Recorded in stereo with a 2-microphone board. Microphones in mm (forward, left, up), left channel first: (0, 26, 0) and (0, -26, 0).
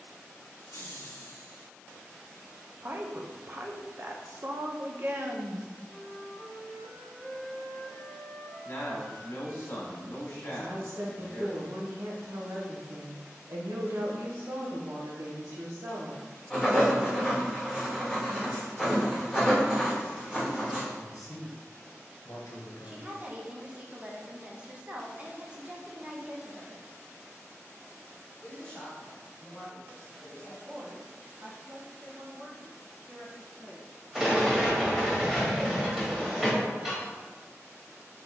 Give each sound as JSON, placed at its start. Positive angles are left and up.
{"t": 0.6, "sound": "laughter", "side_deg": 60, "distance_m": 0.7}
{"t": 2.8, "sound": "a woman speaking", "side_deg": -45, "distance_m": 0.5}
{"t": 5.9, "sound": "a flute", "side_deg": 30, "distance_m": 1.2}
{"t": 8.7, "sound": "a man speaking", "side_deg": 50, "distance_m": 1.4}
{"t": 10.5, "sound": "a woman speaking", "side_deg": -55, "distance_m": 0.9}
{"t": 16.5, "sound": "writing", "side_deg": -10, "distance_m": 1.9}
{"t": 21.0, "sound": "a man speaking", "side_deg": 75, "distance_m": 0.8}
{"t": 22.8, "sound": "a woman speaking", "side_deg": -20, "distance_m": 0.7}
{"t": 28.4, "sound": "a man speaking", "side_deg": 25, "distance_m": 1.0}
{"t": 30.6, "sound": "a woman speaking", "side_deg": -55, "distance_m": 0.8}
{"t": 34.1, "sound": "a rattle", "side_deg": -5, "distance_m": 1.2}